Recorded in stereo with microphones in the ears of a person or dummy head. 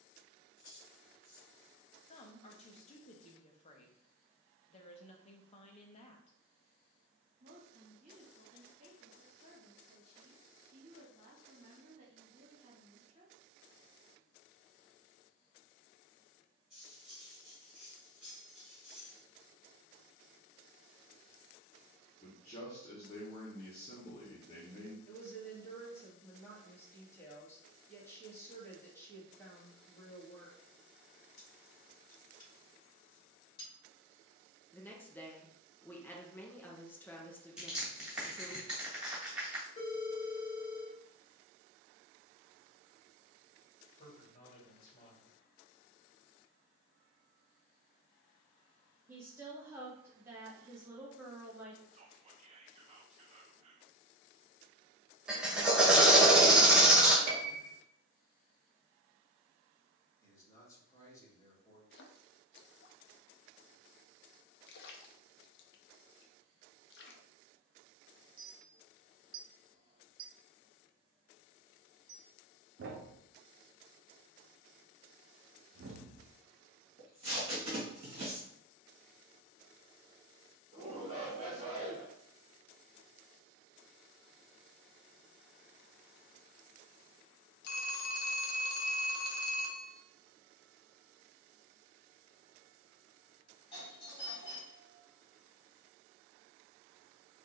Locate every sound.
0.6 s keys jangling: 35° left (ahead or behind), 1.3 m
2.1 s a woman speaking: 40° left (ahead or behind), 0.7 m
7.4 s a woman speaking: 30° right (ahead or behind), 1.8 m
16.7 s cutlery clinking: 5° left (ahead or behind), 2 m
22.2 s a man speaking: 35° left (ahead or behind), 1.1 m
25.1 s a woman speaking: 15° left (ahead or behind), 1.5 m
31.4 s keys jangling: 25° left (ahead or behind), 1.9 m
34.7 s a woman speaking: 10° left (ahead or behind), 0.8 m
37.6 s crushing: centre (ahead or behind), 2 m
39.8 s a phone ringing: 40° left (ahead or behind), 1.4 m
44.0 s a man speaking: 25° left (ahead or behind), 1.9 m
49.1 s a woman speaking: 5° right (ahead or behind), 1.2 m
51.9 s whispering: 30° right (ahead or behind), 0.6 m
55.3 s a drill: 10° right (ahead or behind), 0.6 m
57.3 s a piano: 65° right (ahead or behind), 0.8 m
60.2 s a man speaking: 15° left (ahead or behind), 1.7 m
61.9 s a splash: 65° left (ahead or behind), 0.6 m
68.4 s a clink: 35° right (ahead or behind), 1.0 m
72.8 s a thud: 60° right (ahead or behind), 0.8 m
77.0 s tape being pulled: 30° right (ahead or behind), 1.9 m
80.7 s a shout: 30° right (ahead or behind), 1.4 m
87.6 s a phone ringing: 60° left (ahead or behind), 0.7 m
93.7 s a doorbell: 30° left (ahead or behind), 1.4 m